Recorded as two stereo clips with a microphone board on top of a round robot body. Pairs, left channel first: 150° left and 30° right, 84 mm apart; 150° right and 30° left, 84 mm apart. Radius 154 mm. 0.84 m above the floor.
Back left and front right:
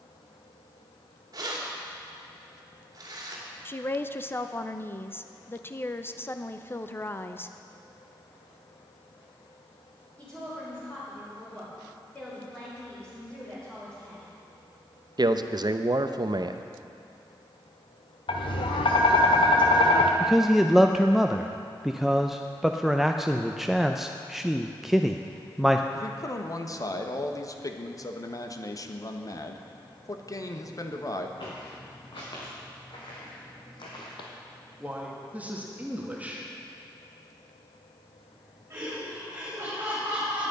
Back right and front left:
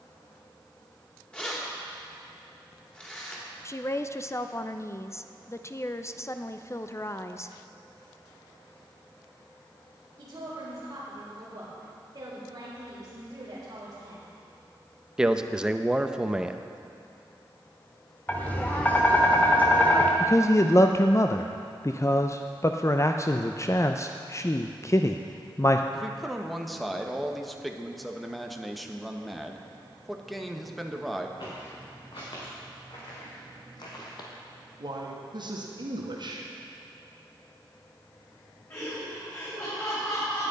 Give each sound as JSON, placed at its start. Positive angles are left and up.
{"t": 1.3, "sound": "keys jangling", "azimuth_deg": -75, "distance_m": 2.5}
{"t": 3.6, "sound": "a woman speaking", "azimuth_deg": -170, "distance_m": 0.9}
{"t": 10.2, "sound": "a woman speaking", "azimuth_deg": 75, "distance_m": 3.5}
{"t": 15.2, "sound": "a man speaking", "azimuth_deg": -50, "distance_m": 0.8}
{"t": 18.3, "sound": "tapping", "azimuth_deg": 140, "distance_m": 1.0}
{"t": 20.2, "sound": "a man speaking", "azimuth_deg": -115, "distance_m": 0.7}
{"t": 25.9, "sound": "a man speaking", "azimuth_deg": 120, "distance_m": 1.5}
{"t": 31.4, "sound": "footsteps", "azimuth_deg": 175, "distance_m": 6.0}
{"t": 34.8, "sound": "a man speaking", "azimuth_deg": 40, "distance_m": 1.9}
{"t": 38.7, "sound": "laughter", "azimuth_deg": -95, "distance_m": 4.0}